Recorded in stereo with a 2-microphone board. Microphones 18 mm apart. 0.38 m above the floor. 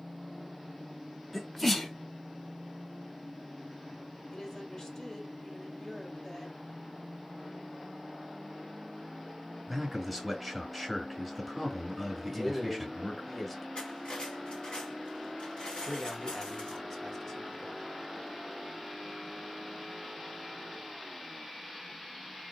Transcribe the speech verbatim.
is understood in Europe that back of the sweatshop shirt is the problem of the inefficient work. Yes.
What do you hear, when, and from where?
1.3 s a sneeze: 5° left (ahead or behind), 0.9 m
4.3 s a woman speaking: 40° left (ahead or behind), 1.6 m
9.7 s a man speaking: 5° left (ahead or behind), 1.7 m
12.2 s a man speaking: 10° left (ahead or behind), 1.0 m
13.8 s cutlery clinking: 65° left (ahead or behind), 1.8 m
15.8 s a man speaking: 30° left (ahead or behind), 1.1 m